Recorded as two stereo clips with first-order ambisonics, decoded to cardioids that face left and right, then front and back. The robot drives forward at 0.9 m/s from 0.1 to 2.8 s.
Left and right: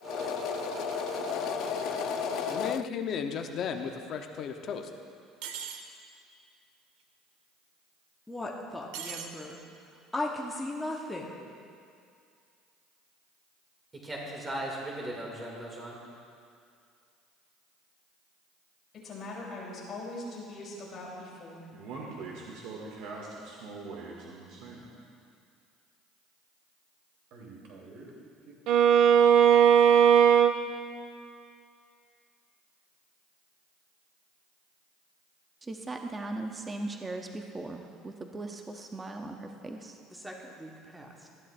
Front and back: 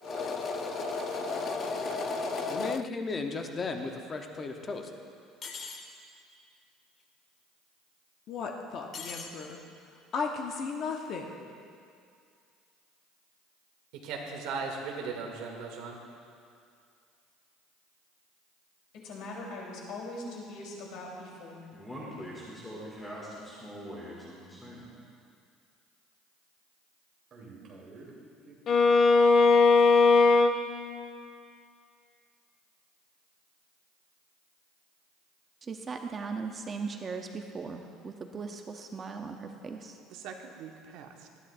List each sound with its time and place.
2.5 s a man speaking: 40° left, 0.9 m; by 4.9 s 60° left, 0.7 m
5.4 s cutlery clinking: 65° right, 0.9 m
8.3 s a woman speaking: 10° left, 0.9 m
13.9 s a man speaking: 165° right, 2 m
18.9 s a woman speaking: 30° left, 3 m
21.7 s a man speaking: 80° right, 1.8 m
27.3 s a man speaking: 120° right, 2.5 m
28.7 s a violin: 55° right, 0.6 m
35.6 s a woman speaking: 150° right, 0.6 m
40.1 s a woman speaking: 175° right, 1.2 m